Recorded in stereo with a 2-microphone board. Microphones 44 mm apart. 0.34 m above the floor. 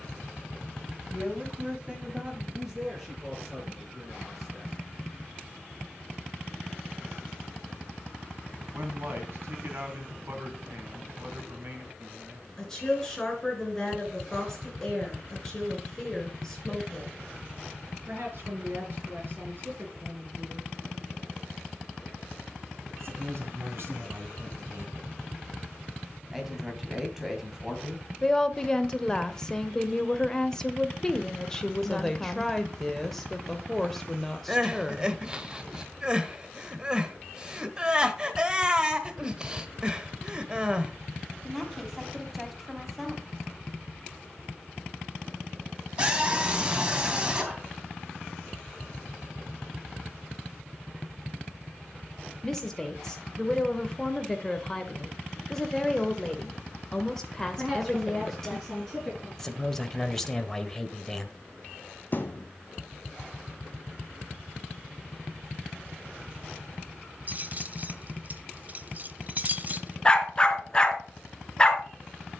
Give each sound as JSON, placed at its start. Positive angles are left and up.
{"t": 1.1, "sound": "a woman speaking", "side_deg": -20, "distance_m": 2.5}
{"t": 2.5, "sound": "a man speaking", "side_deg": -15, "distance_m": 6.0}
{"t": 8.7, "sound": "a man speaking", "side_deg": -60, "distance_m": 3.0}
{"t": 12.6, "sound": "a woman speaking", "side_deg": 15, "distance_m": 4.5}
{"t": 18.1, "sound": "a woman speaking", "side_deg": -55, "distance_m": 4.0}
{"t": 23.0, "sound": "a man speaking", "side_deg": -65, "distance_m": 3.0}
{"t": 26.3, "sound": "a man speaking", "side_deg": -10, "distance_m": 2.5}
{"t": 28.2, "sound": "a woman speaking", "side_deg": 15, "distance_m": 0.9}
{"t": 31.8, "sound": "a woman speaking", "side_deg": 10, "distance_m": 1.0}
{"t": 34.5, "sound": "crying", "side_deg": -20, "distance_m": 1.0}
{"t": 41.4, "sound": "a woman speaking", "side_deg": -5, "distance_m": 2.5}
{"t": 46.0, "sound": "a scream", "side_deg": -25, "distance_m": 3.0}
{"t": 52.4, "sound": "a woman speaking", "side_deg": 10, "distance_m": 1.1}
{"t": 57.6, "sound": "a woman speaking", "side_deg": -5, "distance_m": 5.5}
{"t": 59.4, "sound": "a man speaking", "side_deg": 10, "distance_m": 1.1}
{"t": 62.1, "sound": "a thud", "side_deg": 45, "distance_m": 1.2}
{"t": 67.3, "sound": "keys jangling", "side_deg": -35, "distance_m": 0.8}
{"t": 70.0, "sound": "a dog barking", "side_deg": 20, "distance_m": 1.3}